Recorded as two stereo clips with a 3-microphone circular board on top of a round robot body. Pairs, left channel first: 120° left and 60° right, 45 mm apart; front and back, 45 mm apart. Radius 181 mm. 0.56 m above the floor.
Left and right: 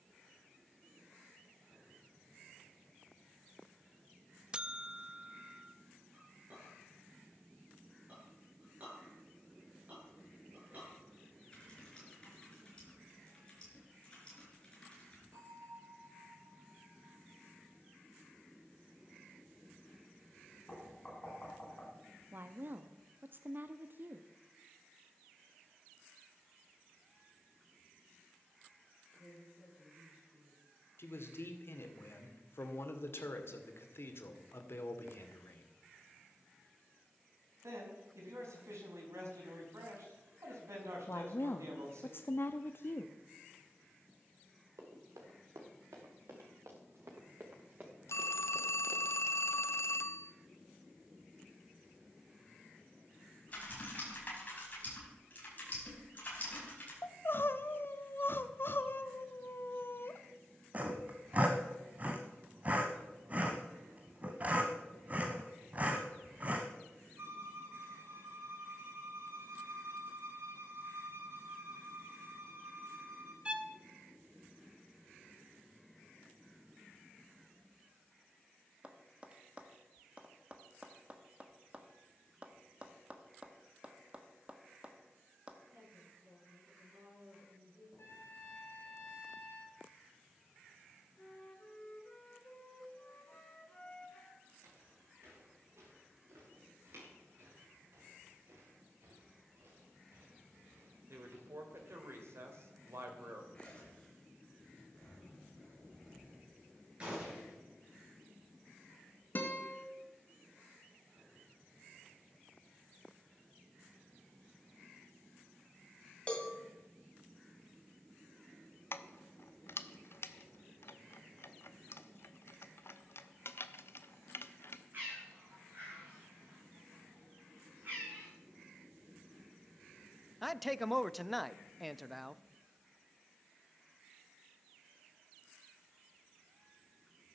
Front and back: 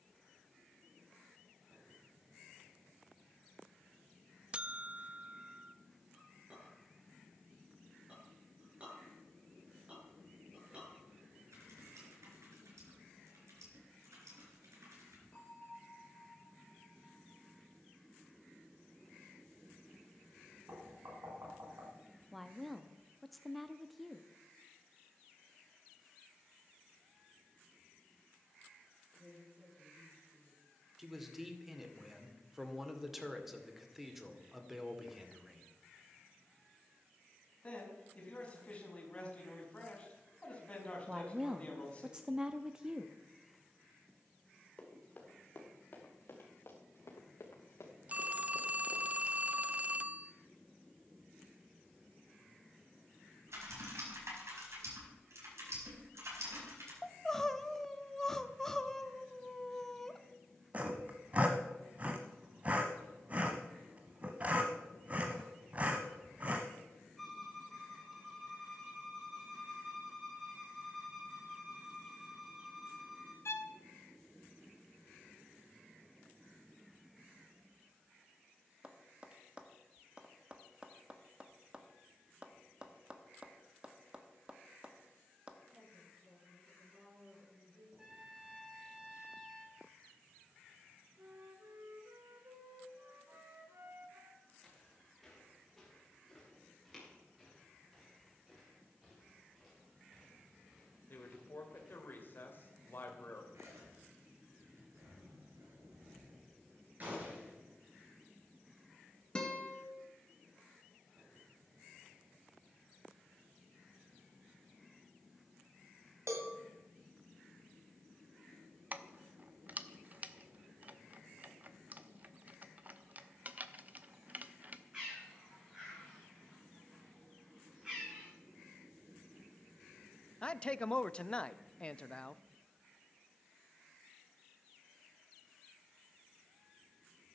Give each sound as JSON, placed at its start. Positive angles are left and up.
{"t": 4.5, "sound": "a buzzer", "azimuth_deg": -125, "distance_m": 0.8}
{"t": 6.1, "sound": "a clink", "azimuth_deg": -115, "distance_m": 9.5}
{"t": 11.5, "sound": "typing on a keyboard", "azimuth_deg": -175, "distance_m": 5.0}
{"t": 15.3, "sound": "a bell", "azimuth_deg": -75, "distance_m": 5.5}
{"t": 20.7, "sound": "knocking", "azimuth_deg": -170, "distance_m": 5.0}
{"t": 22.3, "sound": "a woman speaking", "azimuth_deg": -90, "distance_m": 1.0}
{"t": 29.1, "sound": "a woman speaking", "azimuth_deg": -130, "distance_m": 10.0}
{"t": 31.0, "sound": "a man speaking", "azimuth_deg": 95, "distance_m": 2.5}
{"t": 37.6, "sound": "a man speaking", "azimuth_deg": -65, "distance_m": 5.0}
{"t": 41.1, "sound": "a woman speaking", "azimuth_deg": 110, "distance_m": 0.9}
{"t": 44.8, "sound": "running footsteps", "azimuth_deg": -60, "distance_m": 5.5}
{"t": 48.1, "sound": "a phone ringing", "azimuth_deg": 125, "distance_m": 0.6}
{"t": 53.5, "sound": "typing on a keyboard", "azimuth_deg": 175, "distance_m": 5.5}
{"t": 57.0, "sound": "crying", "azimuth_deg": 80, "distance_m": 0.8}
{"t": 60.7, "sound": "sawing", "azimuth_deg": -120, "distance_m": 0.7}
{"t": 67.2, "sound": "a violin", "azimuth_deg": -90, "distance_m": 1.2}
{"t": 73.5, "sound": "a violin", "azimuth_deg": 5, "distance_m": 1.4}
{"t": 78.8, "sound": "tapping", "azimuth_deg": -120, "distance_m": 1.7}
{"t": 85.7, "sound": "a woman speaking", "azimuth_deg": -95, "distance_m": 9.5}
{"t": 88.0, "sound": "a trumpet", "azimuth_deg": 100, "distance_m": 3.5}
{"t": 91.2, "sound": "a flute", "azimuth_deg": -175, "distance_m": 2.5}
{"t": 94.6, "sound": "footsteps", "azimuth_deg": -90, "distance_m": 9.5}
{"t": 101.1, "sound": "a woman speaking", "azimuth_deg": -40, "distance_m": 3.5}
{"t": 103.5, "sound": "a zipper", "azimuth_deg": -175, "distance_m": 4.5}
{"t": 107.0, "sound": "a gunshot", "azimuth_deg": -130, "distance_m": 10.0}
{"t": 109.3, "sound": "a guitar", "azimuth_deg": 70, "distance_m": 2.5}
{"t": 116.3, "sound": "a cowbell", "azimuth_deg": -175, "distance_m": 2.5}
{"t": 118.9, "sound": "keys jangling", "azimuth_deg": 130, "distance_m": 1.0}
{"t": 124.9, "sound": "a bird", "azimuth_deg": -110, "distance_m": 8.5}
{"t": 130.4, "sound": "a man speaking", "azimuth_deg": 30, "distance_m": 0.7}